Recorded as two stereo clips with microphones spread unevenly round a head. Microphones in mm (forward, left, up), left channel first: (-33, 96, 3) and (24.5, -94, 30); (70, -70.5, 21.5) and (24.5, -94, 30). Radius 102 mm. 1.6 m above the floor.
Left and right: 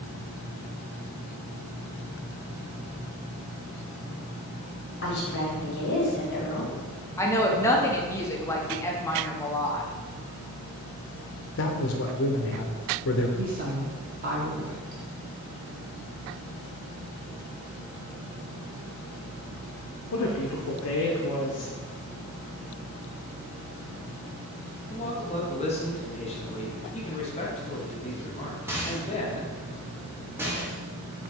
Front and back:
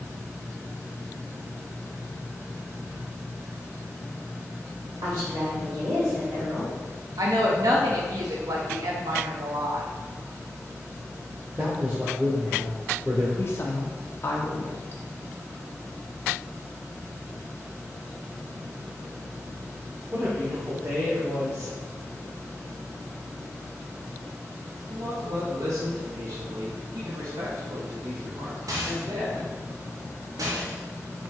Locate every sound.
5.0 s a woman speaking: 150° left, 1.6 m
7.2 s a woman speaking: 175° right, 0.7 m
11.6 s a man speaking: 130° left, 0.7 m
13.4 s a woman speaking: 20° right, 0.7 m
20.1 s a woman speaking: 130° left, 0.6 m
24.9 s a man speaking: 165° left, 1.0 m
28.7 s a rattle: 150° right, 0.9 m